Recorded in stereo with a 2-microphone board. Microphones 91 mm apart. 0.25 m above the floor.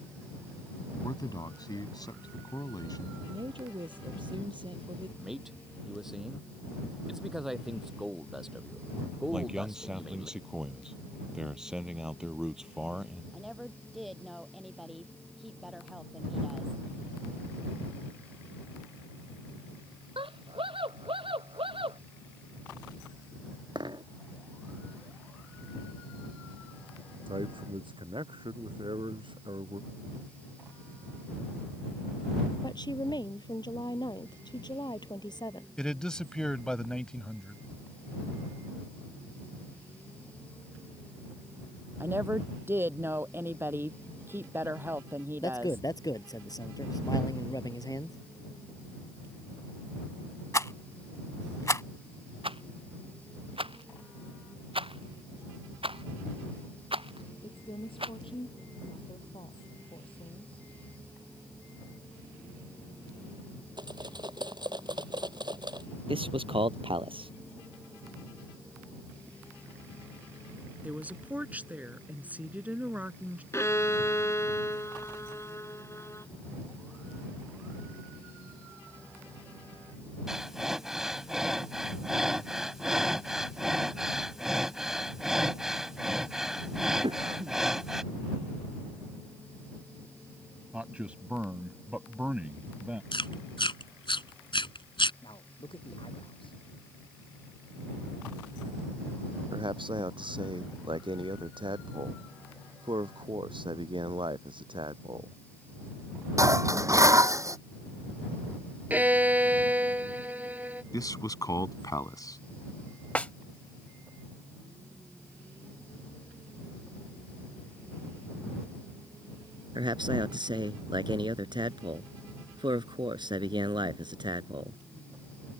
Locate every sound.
1.0 s a man speaking: 50° left (ahead or behind)
3.3 s a woman speaking: 65° right (ahead or behind)
5.2 s a man speaking: 5° right (ahead or behind)
9.3 s a man speaking: 5° right (ahead or behind)
13.3 s a woman speaking: centre (ahead or behind)
20.2 s a scream: 80° right
23.8 s a dropped coin: 55° right (ahead or behind)
27.3 s a man speaking: 70° right (ahead or behind)
32.6 s a woman speaking: 55° left (ahead or behind)
35.8 s a man speaking: 10° left (ahead or behind)
42.0 s a woman speaking: 25° right (ahead or behind)
45.4 s a man speaking: 45° left (ahead or behind)
50.5 s a rattle: 35° left (ahead or behind)
52.4 s a rattle: 85° right
57.4 s a woman speaking: 80° left
63.8 s cutlery clinking: 55° right (ahead or behind)
66.1 s a man speaking: 80° right
70.8 s a woman speaking: 15° right (ahead or behind)
73.5 s a violin: 35° left (ahead or behind)
80.3 s breathing: 5° right (ahead or behind)
87.0 s a cough: 65° right (ahead or behind)
90.7 s a man speaking: 15° right (ahead or behind)
93.1 s chewing: 70° left (ahead or behind)
95.2 s a man speaking: 70° left (ahead or behind)
99.5 s a man speaking: 65° right (ahead or behind)
106.4 s dishes clattering: 35° right (ahead or behind)
108.9 s a violin: 15° right (ahead or behind)
110.9 s a man speaking: 45° left (ahead or behind)
113.2 s a snare drum: 15° left (ahead or behind)
119.8 s a man speaking: 60° right (ahead or behind)